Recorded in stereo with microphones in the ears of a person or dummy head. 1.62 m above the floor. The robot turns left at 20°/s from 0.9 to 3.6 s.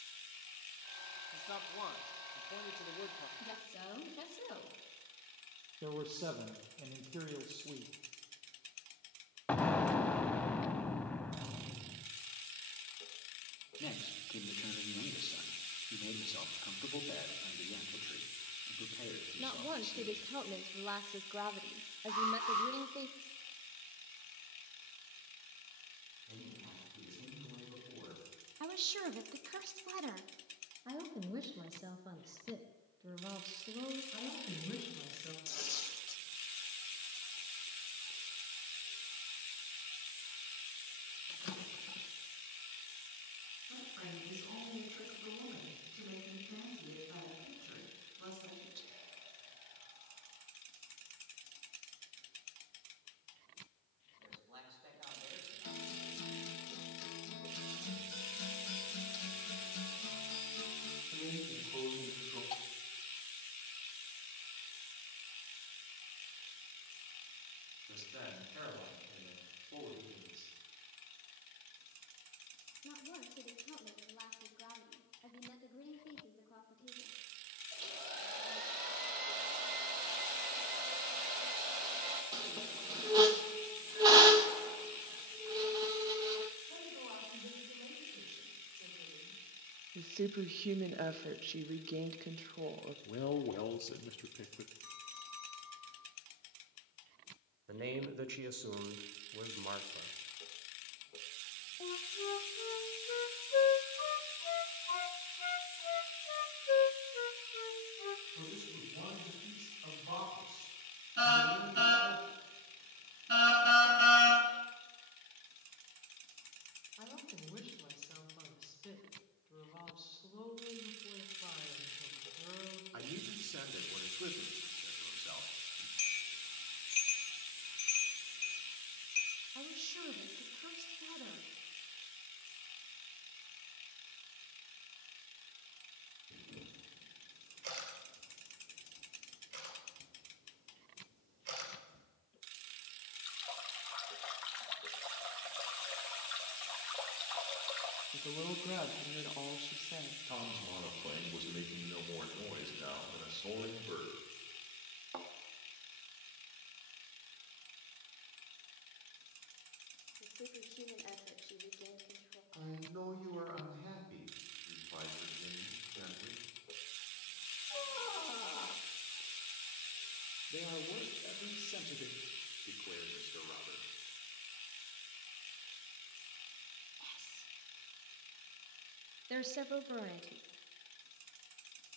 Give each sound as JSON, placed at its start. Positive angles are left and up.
{"t": 1.3, "sound": "a man speaking", "azimuth_deg": 90, "distance_m": 1.5}
{"t": 3.4, "sound": "a woman speaking", "side_deg": 40, "distance_m": 2.0}
{"t": 5.8, "sound": "a man speaking", "side_deg": -30, "distance_m": 1.2}
{"t": 9.5, "sound": "an explosion", "side_deg": 5, "distance_m": 0.7}
{"t": 13.8, "sound": "a man speaking", "side_deg": 30, "distance_m": 2.5}
{"t": 19.4, "sound": "a woman speaking", "side_deg": -15, "distance_m": 0.9}
{"t": 22.1, "sound": "an alarm", "side_deg": -85, "distance_m": 5.5}
{"t": 26.3, "sound": "a man speaking", "side_deg": -75, "distance_m": 9.5}
{"t": 28.6, "sound": "a woman speaking", "side_deg": -60, "distance_m": 0.7}
{"t": 30.9, "sound": "a woman speaking", "side_deg": -15, "distance_m": 1.2}
{"t": 34.1, "sound": "a woman speaking", "side_deg": 10, "distance_m": 6.5}
{"t": 35.5, "sound": "tearing paper", "side_deg": 50, "distance_m": 2.0}
{"t": 41.3, "sound": "a drawer", "side_deg": 60, "distance_m": 2.5}
{"t": 43.7, "sound": "a woman speaking", "side_deg": -75, "distance_m": 9.0}
{"t": 48.8, "sound": "whispering", "side_deg": -30, "distance_m": 2.0}
{"t": 54.2, "sound": "a man speaking", "side_deg": -60, "distance_m": 9.0}
{"t": 55.6, "sound": "a guitar", "side_deg": 85, "distance_m": 2.0}
{"t": 61.1, "sound": "a drawer", "side_deg": -35, "distance_m": 3.0}
{"t": 62.5, "sound": "dishes clattering", "side_deg": 30, "distance_m": 1.0}
{"t": 67.9, "sound": "a man speaking", "side_deg": -70, "distance_m": 5.0}
{"t": 72.8, "sound": "a woman speaking", "side_deg": 30, "distance_m": 3.0}
{"t": 77.7, "sound": "a hair dryer", "side_deg": -45, "distance_m": 2.5}
{"t": 82.3, "sound": "a squeak", "side_deg": -20, "distance_m": 1.1}
{"t": 86.7, "sound": "a woman speaking", "side_deg": -85, "distance_m": 6.5}
{"t": 90.0, "sound": "a woman speaking", "side_deg": -45, "distance_m": 0.8}
{"t": 93.0, "sound": "a man speaking", "side_deg": 65, "distance_m": 0.8}
{"t": 94.8, "sound": "a clink", "side_deg": -50, "distance_m": 6.0}
{"t": 97.7, "sound": "a man speaking", "side_deg": -50, "distance_m": 1.0}
{"t": 101.8, "sound": "a flute", "side_deg": 40, "distance_m": 0.9}
{"t": 108.3, "sound": "a man speaking", "side_deg": -80, "distance_m": 10.0}
{"t": 111.2, "sound": "a car horn", "side_deg": -60, "distance_m": 8.0}
{"t": 117.0, "sound": "a woman speaking", "side_deg": 0, "distance_m": 5.0}
{"t": 122.9, "sound": "a man speaking", "side_deg": -75, "distance_m": 1.9}
{"t": 126.0, "sound": "a bell", "side_deg": 35, "distance_m": 2.5}
{"t": 129.6, "sound": "a woman speaking", "side_deg": -75, "distance_m": 1.9}
{"t": 136.3, "sound": "a camera shutter", "side_deg": -55, "distance_m": 3.0}
{"t": 143.2, "sound": "a running tap", "side_deg": 10, "distance_m": 1.9}
{"t": 148.1, "sound": "a woman speaking", "side_deg": 10, "distance_m": 1.5}
{"t": 150.3, "sound": "a man speaking", "side_deg": -20, "distance_m": 3.0}
{"t": 155.1, "sound": "a thud", "side_deg": -55, "distance_m": 1.4}
{"t": 160.2, "sound": "a woman speaking", "side_deg": 70, "distance_m": 1.2}
{"t": 162.5, "sound": "a man speaking", "side_deg": -75, "distance_m": 2.0}
{"t": 167.7, "sound": "a squeak", "side_deg": 30, "distance_m": 1.0}
{"t": 170.5, "sound": "a man speaking", "side_deg": 55, "distance_m": 2.0}
{"t": 177.0, "sound": "whispering", "side_deg": -80, "distance_m": 1.3}
{"t": 179.3, "sound": "a woman speaking", "side_deg": -50, "distance_m": 0.8}